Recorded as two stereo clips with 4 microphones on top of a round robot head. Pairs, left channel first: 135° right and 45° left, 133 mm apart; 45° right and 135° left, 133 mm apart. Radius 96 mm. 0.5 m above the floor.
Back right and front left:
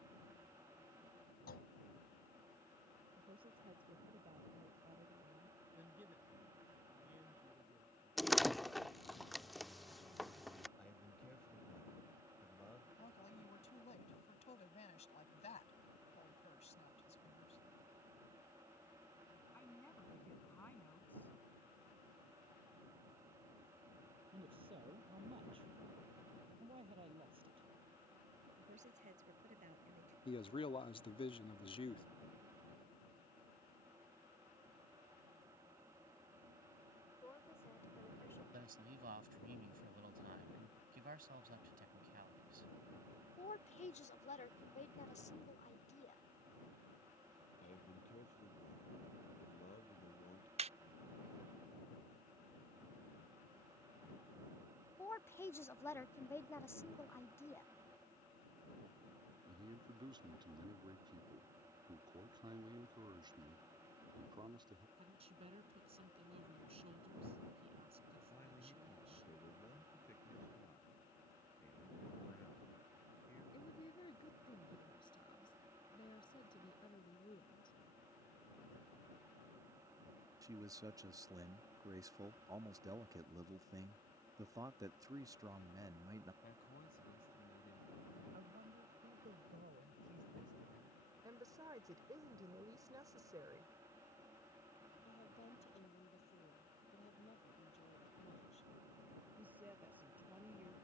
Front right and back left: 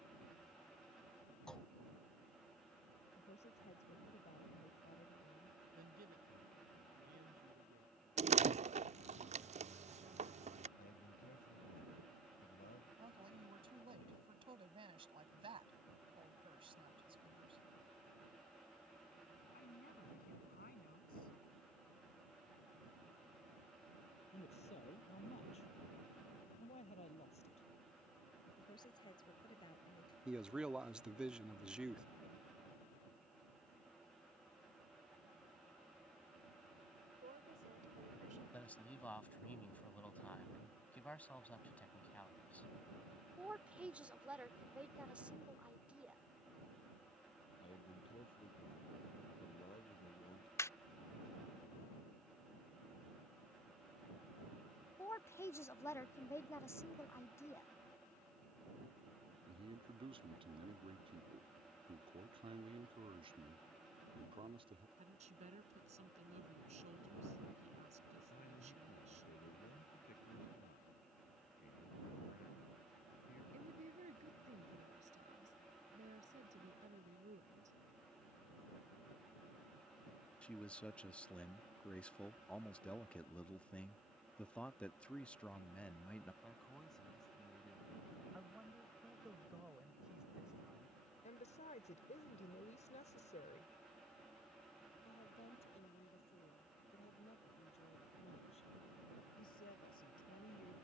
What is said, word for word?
The horses' heads were put about and they trotted along. Then give it to me. I am Judah your father. I have been careful of Mother, but love... Uncle, you were too late, for Tolde vanished like that. Old Hirsch snapped his fingers. I never would hear high notes. And if so, how much? And why had I lost it? The horses' heads were put about and they... He has realized the vision of his youth. Let us leave off dreaming for a little time and give ourselves up to technicalities. Four pages of letter conveyed not a single idea. I have been carefully brought up, but love is a want. Four pages of letter conveyed not a single idea. And he introduced me to many great people, who quite kindly encouraged me and promised to help. Hadn't you better put something over your shoulders? He asked of Friend Shalish. Concentrate on one particular matter, and you will remember it. Here. It would be a very good thing for the Rostovs. They are said to be utterly ruined. She was such a slim, graceful, almost delicate little thing. The thought that three strong men might not... By coincidence, he made a... I wonder where he'll go in peace this time. And besides, it isn't in the least necessary. I have been to England before, but have never enjoyed it much. Monsieur got some twenty-eight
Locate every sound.
1.5 s a clunk: 130° right
3.2 s a woman speaking: 5° right
5.8 s a man speaking: 125° left
8.2 s a door slam: 135° left
10.8 s a man speaking: 50° right
13.0 s a woman speaking: 175° right
19.5 s a woman speaking: 55° right
24.3 s a man speaking: 5° right
28.6 s a woman speaking: 15° left
30.2 s a man speaking: 145° right
37.2 s a woman speaking: 155° left
38.5 s a man speaking: 35° left
43.4 s a woman speaking: 145° right
47.6 s a man speaking: 100° right
50.6 s laughter: 20° left
55.0 s a woman speaking: 90° right
59.5 s a man speaking: 95° left
65.0 s a woman speaking: 95° left
68.3 s a man speaking: 60° right
73.5 s a woman speaking: 170° left
80.4 s a man speaking: 25° left
86.4 s a man speaking: 135° right
88.3 s a man speaking: 50° left
91.2 s a woman speaking: 15° right
95.0 s a woman speaking: 95° right
99.4 s a woman speaking: 30° right